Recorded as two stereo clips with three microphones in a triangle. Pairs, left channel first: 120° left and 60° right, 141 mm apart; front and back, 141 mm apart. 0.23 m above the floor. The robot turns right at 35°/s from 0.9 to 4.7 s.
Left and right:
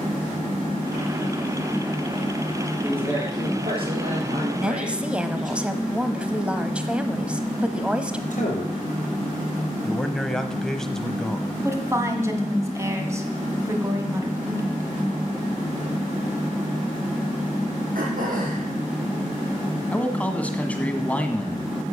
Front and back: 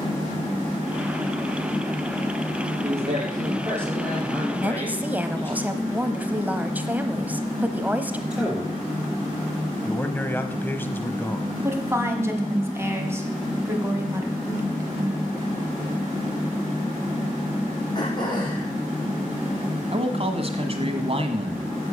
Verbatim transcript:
Many sea animals have wonderfully large families, but the oyster... Oh. The ordinary occupations were gone. We find gentlemen's heirs for going on. I will call this country Wineland.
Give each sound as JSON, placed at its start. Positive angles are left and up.
{"t": 2.8, "sound": "a man speaking", "azimuth_deg": -140, "distance_m": 5.5}
{"t": 4.5, "sound": "a woman speaking", "azimuth_deg": -130, "distance_m": 0.9}
{"t": 8.3, "sound": "a man speaking", "azimuth_deg": 100, "distance_m": 4.0}
{"t": 9.8, "sound": "a man speaking", "azimuth_deg": 40, "distance_m": 1.2}
{"t": 11.6, "sound": "a woman speaking", "azimuth_deg": -115, "distance_m": 1.6}
{"t": 17.9, "sound": "throat clearing", "azimuth_deg": -55, "distance_m": 5.5}
{"t": 19.9, "sound": "a man speaking", "azimuth_deg": -165, "distance_m": 1.6}